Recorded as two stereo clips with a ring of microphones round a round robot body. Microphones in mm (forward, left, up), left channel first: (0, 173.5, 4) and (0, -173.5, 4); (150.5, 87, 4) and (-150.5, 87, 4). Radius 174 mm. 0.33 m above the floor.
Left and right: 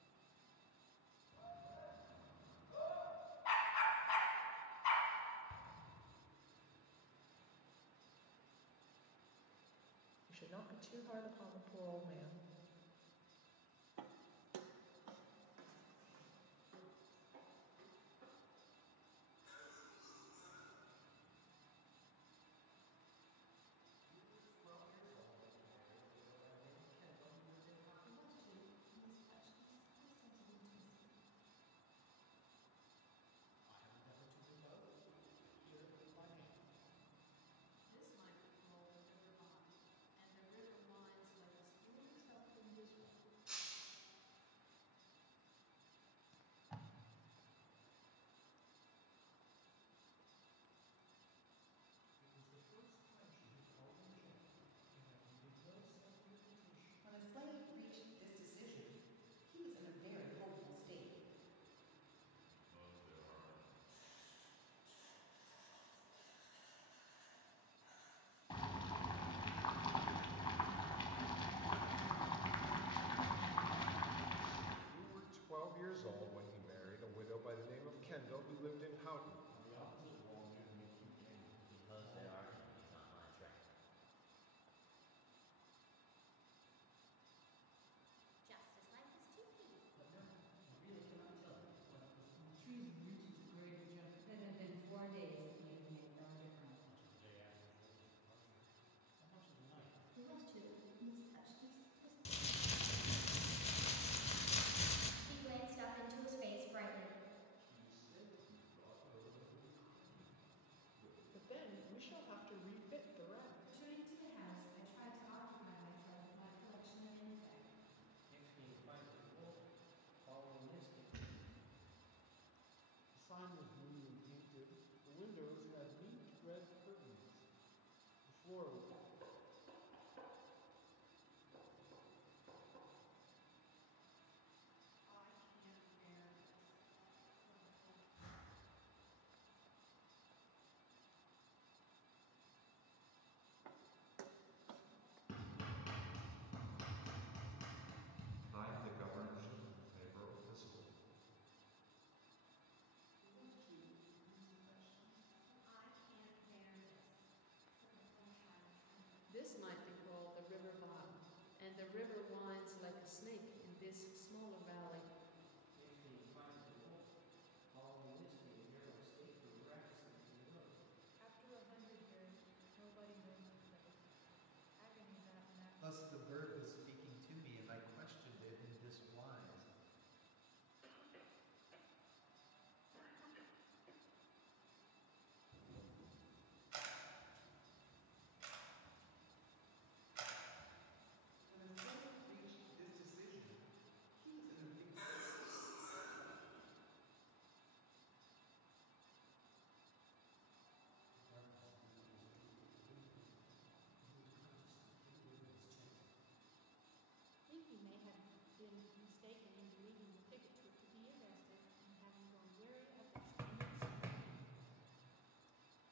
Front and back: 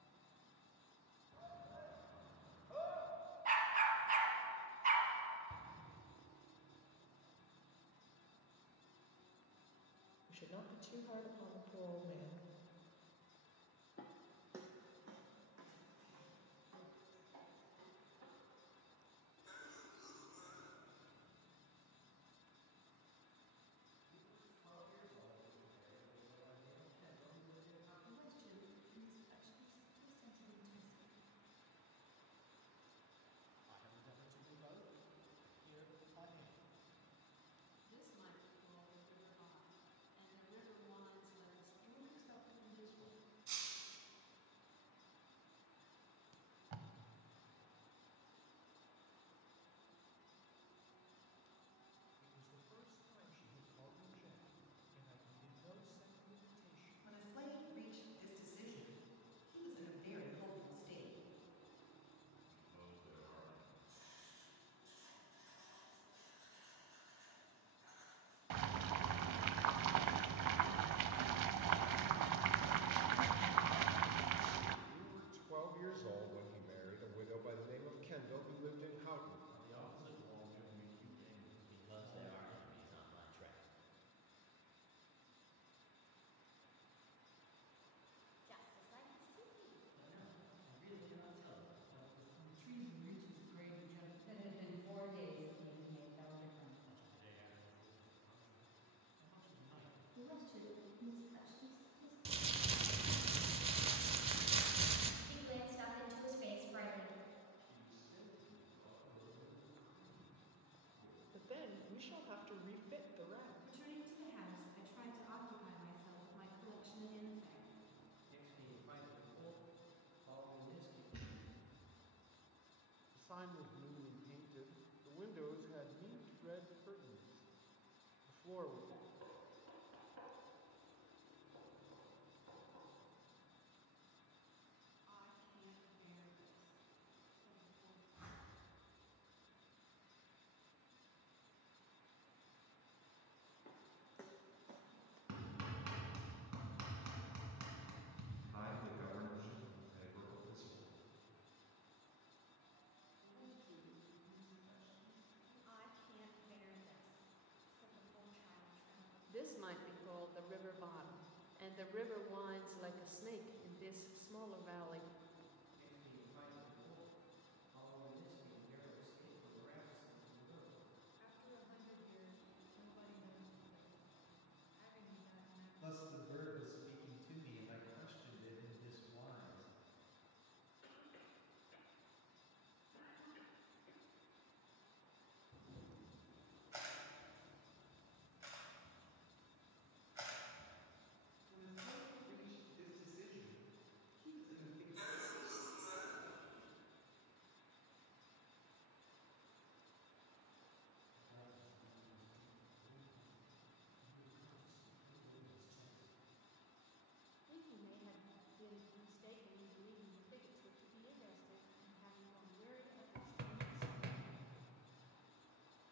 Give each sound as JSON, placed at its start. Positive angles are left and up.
{"t": 1.3, "sound": "a shout", "azimuth_deg": 130, "distance_m": 1.4}
{"t": 3.5, "sound": "a dog barking", "azimuth_deg": 115, "distance_m": 1.4}
{"t": 5.5, "sound": "an explosion", "azimuth_deg": 105, "distance_m": 0.6}
{"t": 10.3, "sound": "a woman speaking", "azimuth_deg": 5, "distance_m": 0.8}
{"t": 14.0, "sound": "footsteps", "azimuth_deg": -65, "distance_m": 0.7}
{"t": 19.4, "sound": "a cough", "azimuth_deg": 75, "distance_m": 3.0}
{"t": 24.1, "sound": "a man speaking", "azimuth_deg": -85, "distance_m": 3.0}
{"t": 28.1, "sound": "a woman speaking", "azimuth_deg": 125, "distance_m": 2.5}
{"t": 33.7, "sound": "a man speaking", "azimuth_deg": 105, "distance_m": 1.7}
{"t": 37.9, "sound": "a woman speaking", "azimuth_deg": 70, "distance_m": 2.5}
{"t": 41.8, "sound": "a woman speaking", "azimuth_deg": 45, "distance_m": 2.5}
{"t": 43.5, "sound": "breaking glass", "azimuth_deg": 180, "distance_m": 1.4}
{"t": 46.3, "sound": "tape being pulled", "azimuth_deg": 180, "distance_m": 0.7}
{"t": 52.2, "sound": "a man speaking", "azimuth_deg": 90, "distance_m": 1.4}
{"t": 57.0, "sound": "a woman speaking", "azimuth_deg": -15, "distance_m": 1.9}
{"t": 62.5, "sound": "a man speaking", "azimuth_deg": -95, "distance_m": 3.5}
{"t": 63.9, "sound": "writing", "azimuth_deg": 100, "distance_m": 4.0}
{"t": 68.5, "sound": "boiling", "azimuth_deg": 165, "distance_m": 0.5}
{"t": 74.9, "sound": "a man speaking", "azimuth_deg": 180, "distance_m": 0.9}
{"t": 79.5, "sound": "a man speaking", "azimuth_deg": 150, "distance_m": 2.5}
{"t": 81.7, "sound": "a man speaking", "azimuth_deg": 160, "distance_m": 1.0}
{"t": 88.5, "sound": "a woman speaking", "azimuth_deg": -80, "distance_m": 1.1}
{"t": 90.0, "sound": "a man speaking", "azimuth_deg": 125, "distance_m": 3.0}
{"t": 92.4, "sound": "a woman speaking", "azimuth_deg": -165, "distance_m": 3.0}
{"t": 94.2, "sound": "a woman speaking", "azimuth_deg": -95, "distance_m": 1.5}
{"t": 96.9, "sound": "a man speaking", "azimuth_deg": 160, "distance_m": 2.5}
{"t": 100.2, "sound": "a woman speaking", "azimuth_deg": -125, "distance_m": 4.0}
{"t": 102.2, "sound": "crumpling", "azimuth_deg": 135, "distance_m": 0.7}
{"t": 105.2, "sound": "a woman speaking", "azimuth_deg": -145, "distance_m": 2.0}
{"t": 107.6, "sound": "a man speaking", "azimuth_deg": -130, "distance_m": 3.0}
{"t": 111.3, "sound": "a woman speaking", "azimuth_deg": 140, "distance_m": 1.0}
{"t": 113.7, "sound": "a woman speaking", "azimuth_deg": 95, "distance_m": 4.5}
{"t": 118.3, "sound": "a man speaking", "azimuth_deg": -160, "distance_m": 1.7}
{"t": 121.1, "sound": "a thud", "azimuth_deg": -105, "distance_m": 2.5}
{"t": 123.2, "sound": "a man speaking", "azimuth_deg": 100, "distance_m": 0.8}
{"t": 128.9, "sound": "knocking", "azimuth_deg": -155, "distance_m": 3.0}
{"t": 135.1, "sound": "a woman speaking", "azimuth_deg": 105, "distance_m": 2.5}
{"t": 138.2, "sound": "a whoosh", "azimuth_deg": 95, "distance_m": 3.0}
{"t": 143.7, "sound": "footsteps", "azimuth_deg": -70, "distance_m": 1.2}
{"t": 145.3, "sound": "hammering", "azimuth_deg": 160, "distance_m": 3.0}
{"t": 148.3, "sound": "a man speaking", "azimuth_deg": -130, "distance_m": 3.0}
{"t": 153.2, "sound": "a woman speaking", "azimuth_deg": -130, "distance_m": 4.5}
{"t": 155.7, "sound": "a woman speaking", "azimuth_deg": 90, "distance_m": 1.4}
{"t": 159.3, "sound": "a woman speaking", "azimuth_deg": 100, "distance_m": 0.9}
{"t": 165.8, "sound": "a man speaking", "azimuth_deg": -160, "distance_m": 3.0}
{"t": 171.2, "sound": "a woman speaking", "azimuth_deg": 5, "distance_m": 1.3}
{"t": 175.8, "sound": "a man speaking", "azimuth_deg": -65, "distance_m": 1.6}
{"t": 180.8, "sound": "a cough", "azimuth_deg": -5, "distance_m": 1.0}
{"t": 185.5, "sound": "a camera shutter", "azimuth_deg": -100, "distance_m": 1.6}
{"t": 191.5, "sound": "a woman speaking", "azimuth_deg": -115, "distance_m": 4.0}
{"t": 194.9, "sound": "a cough", "azimuth_deg": 110, "distance_m": 3.5}
{"t": 201.2, "sound": "a man speaking", "azimuth_deg": -130, "distance_m": 4.5}
{"t": 207.5, "sound": "a woman speaking", "azimuth_deg": -55, "distance_m": 1.0}
{"t": 213.2, "sound": "knocking", "azimuth_deg": -165, "distance_m": 0.7}